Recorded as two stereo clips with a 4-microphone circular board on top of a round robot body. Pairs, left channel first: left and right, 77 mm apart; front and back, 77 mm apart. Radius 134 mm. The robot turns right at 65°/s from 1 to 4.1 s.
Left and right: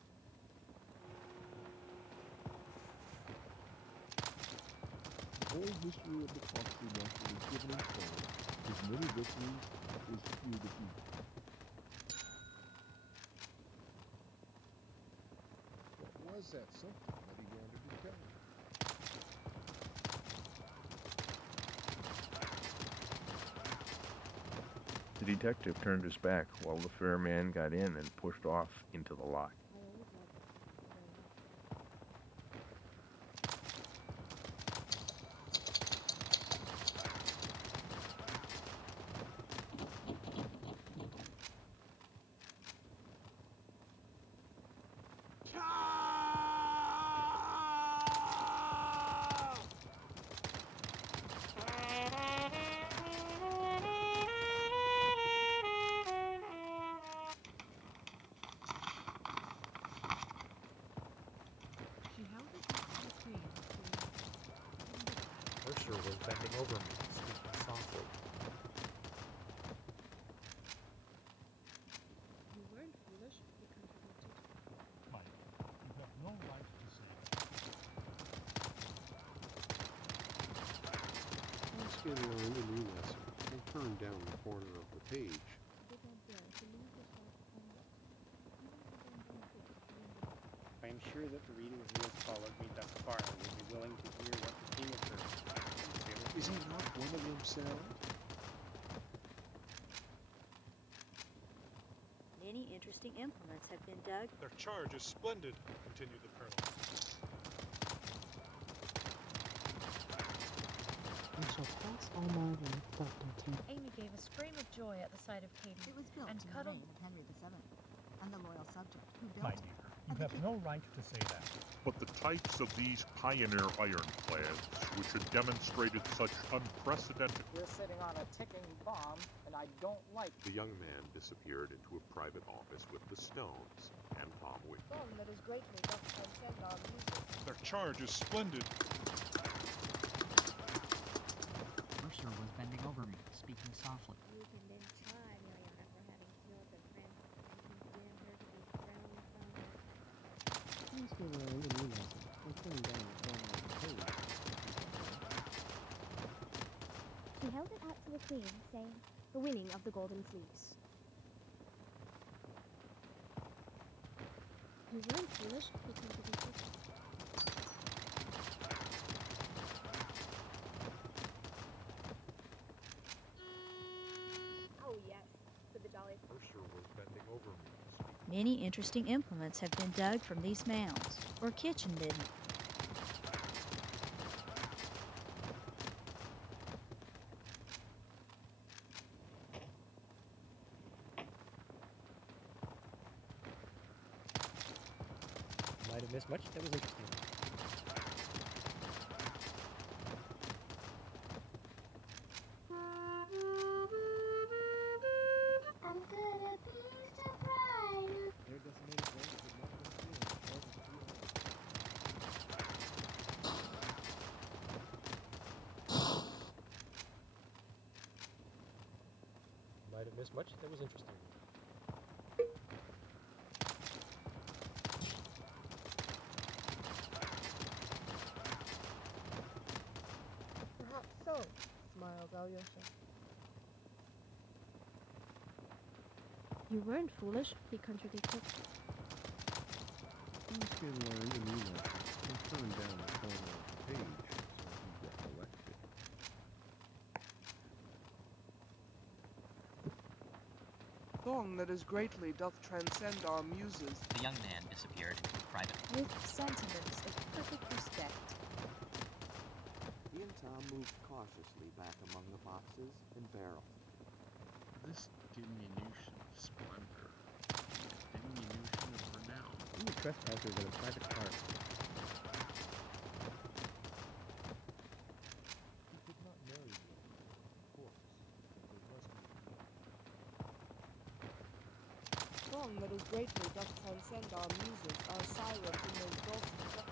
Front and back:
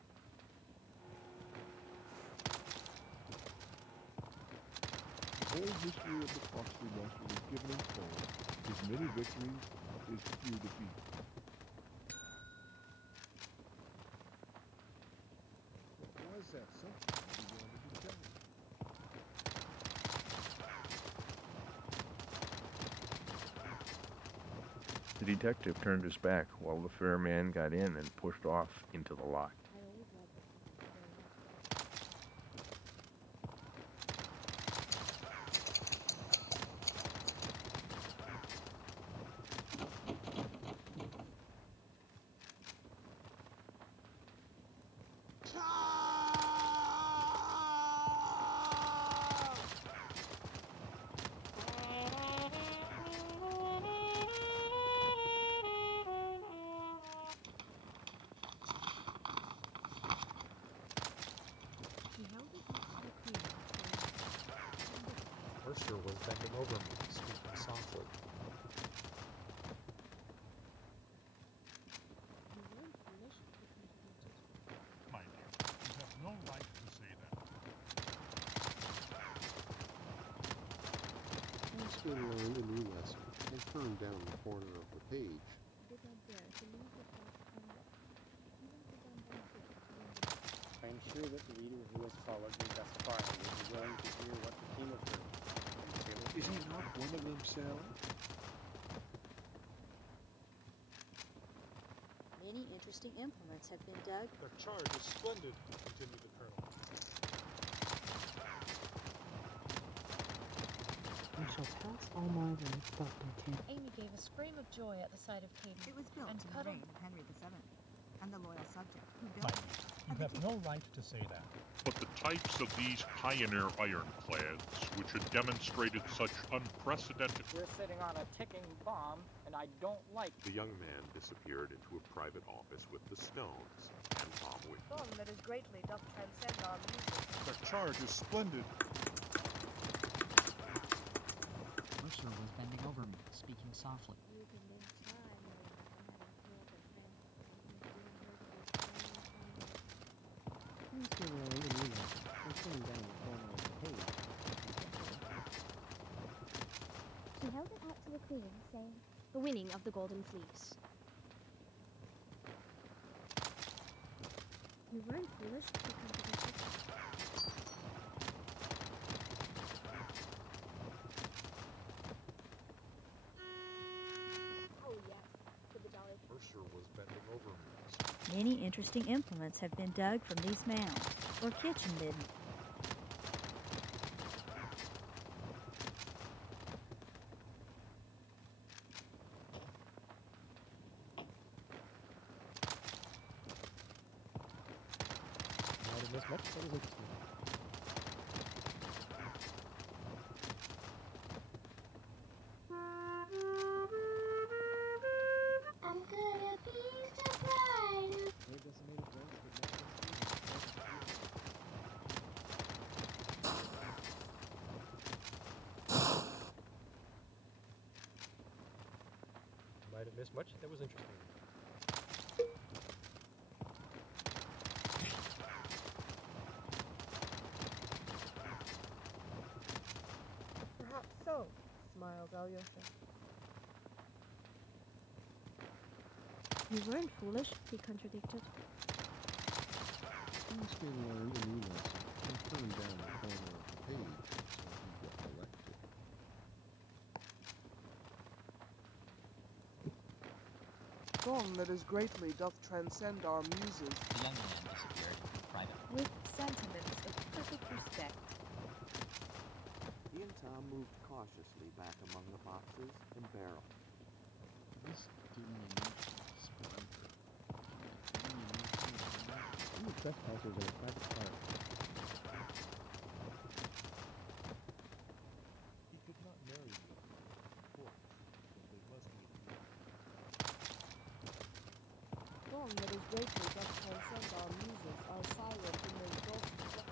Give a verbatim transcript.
The whole history of the proxy master is given in full, his many victories, his few defeats. What was that something that he wanted to tell me? The detective turned his back while the fair man got in and pushed off into the lot. Mercer was bending over me, speaking softly. You weren't foolish, he contributed. My dear, you have no right to say that. Lansky learned a new lesson and turned down the corner of the page. I did not dare to leave the shop unlocked, even to bend down here to ring the bell. I am sure that the reader who has followed me thus far will be willing to hear what became of her. And the sailor Is he not one of themselves? Many interesting implements have been dug. Their charge is splendid, continued the colonel. I shall pass all my life about D'Artagnan. Amy gave a scream of joy at the sight of Caden. It was built and in the reign of Henry the Seventh, and the loyal subject who built my it. My dear, you have no right to say that. But the types of these pioneer ironclads, which had demonstrated such unprecedented... We're sitting on a ticking bomb, and I don't like... The young man disappeared into a private office with the Stones and Tom Weeks. Song that as greatly doth transcend our music. Their charge is splendid. Mercer was bending over me, speaking softly. You can then try, Mariana, for having killed the friend and condemn her to be burned on the scaffold. Lansky learned a new lesson and turned down the corner of the page where he had directed. She held it out to the Queen, saying, "The winning of the Golden Fleece." You weren't foolish, he contributed. Oh, yes, said the jolly. Mercer was bending over me, speaking. Many interesting implements have been dug from these mounds, or kitchen midden. You might have missed much that was interesting. Their decimated brain could not withstand the charge of two arms. You might have missed much that was interesting. Perhaps so, smiled Alyosha. You weren't foolish, he contradicted. Lansky had learned a new lesson and turned down the corner of the page so he recollected. Song that as greatly doth transcend our muses. The young man disappeared into a private... With sentiments of perfect respect. He and Tom moved cautiously back among the boxes and barrels. This diminution of splendor became a diminution of renown. We were trespassers in a private park. He could not marry the young girl, of course, but they must make peace. Song that as greatly doth transcend our muses, our sirens in those dulcet...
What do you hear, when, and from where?
5.4 s a man speaking: 75° left
12.1 s a buzzer: 75° right
16.0 s a man speaking: 55° right
25.2 s a man speaking: 130° left
29.7 s a woman speaking: 60° left
34.9 s scissors: 50° left
39.7 s a rattle: 90° left
45.5 s a scream: 155° right
51.6 s a trumpet: straight ahead
57.4 s crumpling: 175° right
62.1 s a woman speaking: 170° left
65.6 s a man speaking: 30° left
72.5 s a woman speaking: 15° right
75.1 s a man speaking: 95° left
81.7 s a man speaking: 170° left
85.8 s a woman speaking: 70° left
90.8 s a man speaking: 175° left
96.3 s a man speaking: 120° right
102.4 s a woman speaking: 25° left
104.4 s a man speaking: straight ahead
106.7 s a dropped coin: 55° right
111.4 s a woman speaking: 120° right
113.7 s a woman speaking: 170° left
115.9 s a woman speaking: 50° left
119.4 s a man speaking: 150° right
121.8 s a man speaking: 85° right
127.5 s a man speaking: 120° left
130.4 s a man speaking: 45° left
134.9 s a woman speaking: 75° left
137.5 s a man speaking: 175° left
138.8 s typing on a keyboard: 65° left
142.0 s a man speaking: 170° right
144.2 s a woman speaking: 40° right
150.9 s a man speaking: 55° left
157.3 s a woman speaking: 35° right
159.3 s a woman speaking: 85° left
164.9 s a woman speaking: 60° right
167.4 s breaking glass: 30° left
173.4 s a violin: 125° left
174.8 s a woman speaking: 25° right
176.3 s a man speaking: 150° left
178.3 s a woman speaking: 15° left
189.2 s a drawer: 15° left
195.8 s a man speaking: 5° left
202.7 s a flute: 120° right
205.8 s singing: 140° left
208.4 s a man speaking: 30° left
213.4 s a hiss: 130° left
219.8 s a man speaking: 80° right
222.4 s a cowbell: 35° right
225.0 s a clunk: 70° left
230.8 s a woman speaking: 50° left
236.7 s a woman speaking: 40° right
240.5 s a man speaking: 30° left
247.2 s chopping: 30° right
251.2 s a woman speaking: 175° left
254.1 s a man speaking: 10° left
255.9 s a woman speaking: 60° right
260.1 s a man speaking: 130° right
264.8 s a man speaking: 5° left
269.8 s a man speaking: 10° left
275.9 s a man speaking: 50° left
282.5 s a woman speaking: 10° left